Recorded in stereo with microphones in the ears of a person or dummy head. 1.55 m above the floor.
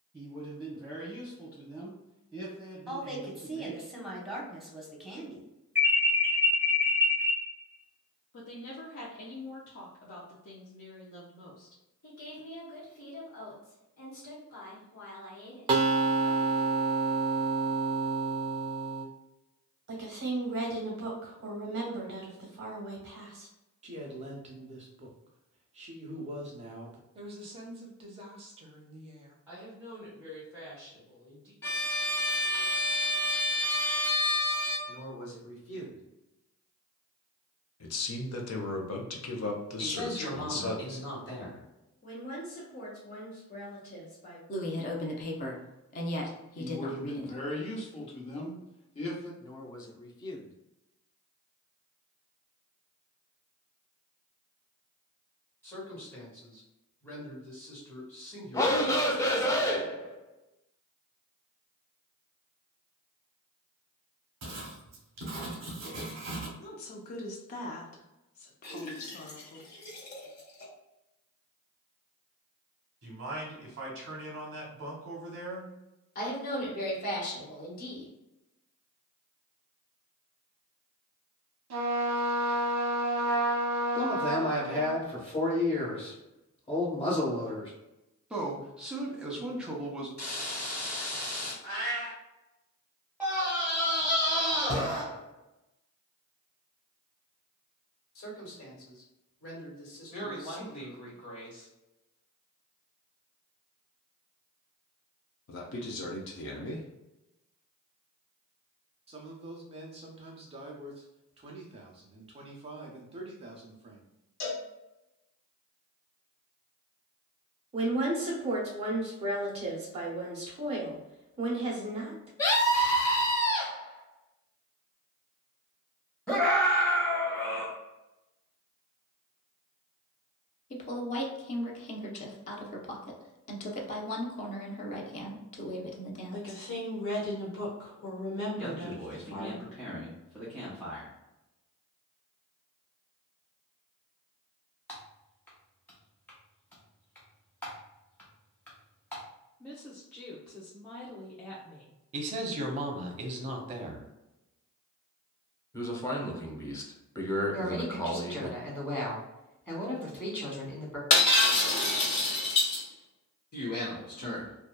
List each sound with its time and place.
0.1 s a man speaking: centre (ahead or behind), 0.8 m
2.9 s a woman speaking: centre (ahead or behind), 0.8 m
5.8 s an alarm: 5° right (ahead or behind), 0.9 m
8.3 s a woman speaking: 65° left (ahead or behind), 0.6 m
12.0 s a woman speaking: 55° left (ahead or behind), 1.0 m
15.7 s a guitar: 25° right (ahead or behind), 0.5 m
19.9 s a woman speaking: 60° right (ahead or behind), 1.0 m
23.8 s a man speaking: 30° right (ahead or behind), 0.6 m
27.1 s a woman speaking: 30° right (ahead or behind), 0.6 m
29.5 s a woman speaking: centre (ahead or behind), 1.0 m
31.6 s a violin: 15° left (ahead or behind), 0.7 m
34.9 s a man speaking: 80° left, 1.0 m
37.8 s a man speaking: 75° left (ahead or behind), 0.6 m
39.8 s a man speaking: 75° left (ahead or behind), 1.6 m
42.0 s a woman speaking: 40° left (ahead or behind), 0.7 m
44.5 s a woman speaking: 45° left (ahead or behind), 0.5 m
46.6 s a man speaking: 30° left (ahead or behind), 1.0 m
49.4 s a man speaking: 20° left (ahead or behind), 0.5 m
55.6 s a man speaking: 15° left (ahead or behind), 1.4 m
58.5 s a shout: 20° left (ahead or behind), 0.6 m
64.4 s writing: 70° right (ahead or behind), 0.8 m
66.6 s a woman speaking: 50° left (ahead or behind), 0.6 m
68.6 s a splash: 50° left (ahead or behind), 1.5 m
73.0 s a man speaking: 55° right (ahead or behind), 1.0 m
76.2 s a woman speaking: 45° left (ahead or behind), 1.2 m
81.7 s a trumpet: 75° right (ahead or behind), 0.8 m
84.0 s a man speaking: 30° left (ahead or behind), 1.1 m
88.3 s a man speaking: centre (ahead or behind), 0.5 m
90.2 s a hiss: 50° left (ahead or behind), 1.1 m
91.6 s a cat meowing: 50° left (ahead or behind), 1.2 m
93.2 s a scream: 10° right (ahead or behind), 0.6 m
98.2 s a man speaking: 75° left (ahead or behind), 1.6 m
100.1 s a woman speaking: 40° left (ahead or behind), 1.2 m
105.5 s a man speaking: 70° left (ahead or behind), 0.5 m
109.1 s a man speaking: 30° right (ahead or behind), 0.6 m
114.4 s a cowbell: 70° left (ahead or behind), 1.4 m
117.7 s a woman speaking: 30° right (ahead or behind), 0.7 m
122.4 s a scream: 15° left (ahead or behind), 1.0 m
126.3 s a scream: 5° left (ahead or behind), 0.9 m
130.7 s a woman speaking: 40° left (ahead or behind), 0.7 m
136.3 s a woman speaking: 70° left (ahead or behind), 1.1 m
138.6 s a man speaking: 5° left (ahead or behind), 0.6 m
144.9 s typing on a keyboard: 10° left (ahead or behind), 0.6 m
149.6 s a woman speaking: 5° left (ahead or behind), 0.6 m
152.1 s a man speaking: 35° right (ahead or behind), 0.6 m
155.7 s a man speaking: 15° left (ahead or behind), 0.6 m
157.5 s a man speaking: 10° left (ahead or behind), 1.1 m
161.1 s breaking glass: 35° left (ahead or behind), 1.5 m
163.5 s a man speaking: 55° left (ahead or behind), 0.8 m